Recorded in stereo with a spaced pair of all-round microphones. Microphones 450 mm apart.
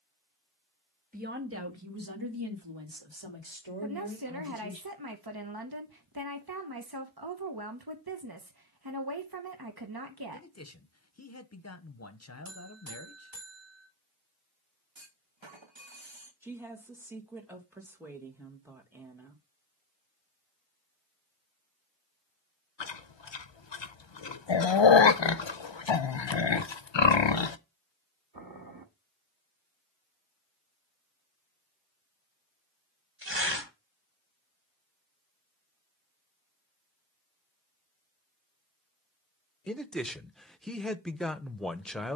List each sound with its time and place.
1.1 s a woman speaking: 15° right (ahead or behind), 1.8 m; by 4.8 s 80° right, 3 m
3.8 s a woman speaking: 55° right (ahead or behind), 1.1 m
10.3 s a man speaking: 35° left (ahead or behind), 0.8 m
12.4 s a buzzer: 70° right (ahead or behind), 3 m
14.9 s a clunk: 80° right, 1.2 m
16.4 s a woman speaking: 5° right (ahead or behind), 1.7 m
22.8 s chewing: 75° left (ahead or behind), 0.7 m
28.3 s boiling: 50° right (ahead or behind), 1.0 m
33.2 s tearing paper: 30° right (ahead or behind), 2 m
39.7 s a man speaking: centre (ahead or behind), 0.6 m